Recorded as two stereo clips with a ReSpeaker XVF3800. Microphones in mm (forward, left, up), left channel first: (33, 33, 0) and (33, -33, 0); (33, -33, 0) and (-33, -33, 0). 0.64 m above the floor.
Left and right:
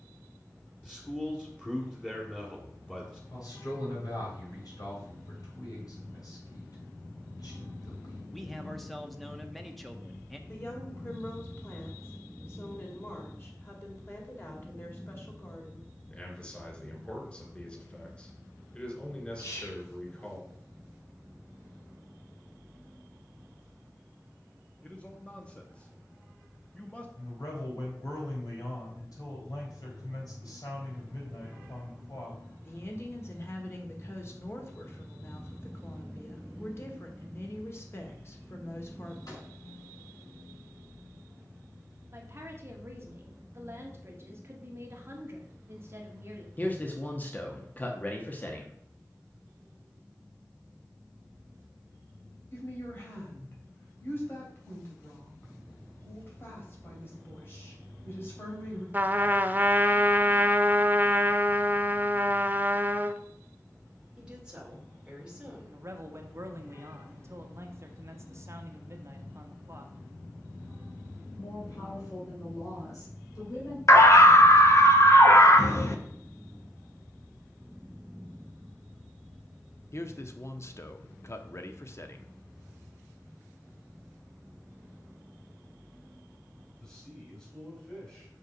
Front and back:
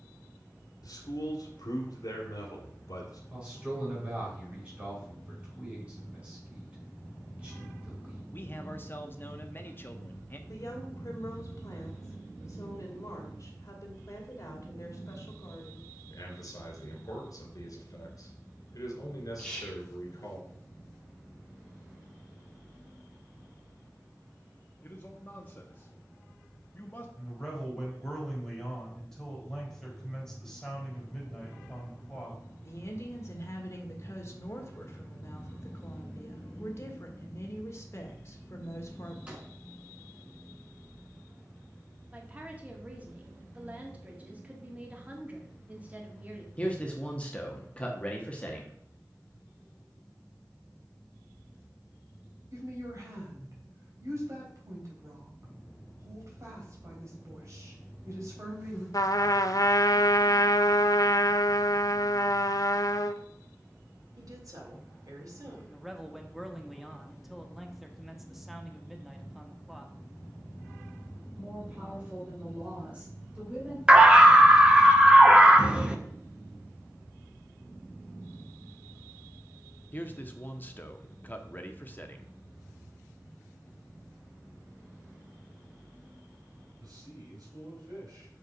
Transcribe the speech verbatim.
Schools proved their mettle by the... While strolling about, he reached off for twigs of mesquite and chewed the leaves. We have ourselves known of many children. The young primrose plants, sown in March, have been planted out in their special garden. To emphasize the importance of these effects, it is only necessary to recall. It is all nonsense. You must... And the revel went whirlingly on, until at length there commenced the sounding of midnight upon the clock. The Indians inhabiting the coast northward from the mouth of the Columbia were different in many respects from those far back. By parity of reasoning, the land bridges could be made a hundred instead of yearly. Here's this one stone, cut ready for setting. Give me your hand. Use that pointed rock. Hold fast by this bush. It is firmly rooted. He did so, very soon. The revel went whirlingly on, until at length there commenced the sounding of midnight upon the clock. More powerful than the laws, the women... Here's this one stone, cut ready for setting. The sea is full of fish.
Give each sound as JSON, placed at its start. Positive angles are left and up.
{"t": 0.8, "sound": "a man speaking", "azimuth_deg": 20, "distance_m": 1.6}
{"t": 3.3, "sound": "a man speaking", "azimuth_deg": 110, "distance_m": 5.0}
{"t": 8.3, "sound": "a man speaking", "azimuth_deg": 0, "distance_m": 0.8}
{"t": 10.5, "sound": "a woman speaking", "azimuth_deg": 35, "distance_m": 2.5}
{"t": 16.1, "sound": "a man speaking", "azimuth_deg": 15, "distance_m": 2.5}
{"t": 19.4, "sound": "whispering", "azimuth_deg": 75, "distance_m": 1.8}
{"t": 24.8, "sound": "a man speaking", "azimuth_deg": 30, "distance_m": 0.8}
{"t": 27.2, "sound": "a man speaking", "azimuth_deg": 85, "distance_m": 3.5}
{"t": 32.6, "sound": "a woman speaking", "azimuth_deg": 45, "distance_m": 1.6}
{"t": 39.3, "sound": "a microwave", "azimuth_deg": 110, "distance_m": 5.5}
{"t": 42.1, "sound": "a woman speaking", "azimuth_deg": -120, "distance_m": 1.6}
{"t": 46.6, "sound": "a man speaking", "azimuth_deg": 55, "distance_m": 1.0}
{"t": 52.5, "sound": "a woman speaking", "azimuth_deg": 140, "distance_m": 3.0}
{"t": 58.9, "sound": "a trumpet", "azimuth_deg": -30, "distance_m": 0.5}
{"t": 64.2, "sound": "a woman speaking", "azimuth_deg": -165, "distance_m": 2.0}
{"t": 65.6, "sound": "a man speaking", "azimuth_deg": -95, "distance_m": 1.2}
{"t": 71.4, "sound": "a woman speaking", "azimuth_deg": 110, "distance_m": 3.0}
{"t": 73.9, "sound": "a scream", "azimuth_deg": 110, "distance_m": 1.1}
{"t": 79.9, "sound": "a man speaking", "azimuth_deg": 55, "distance_m": 0.8}
{"t": 86.8, "sound": "a man speaking", "azimuth_deg": 170, "distance_m": 3.5}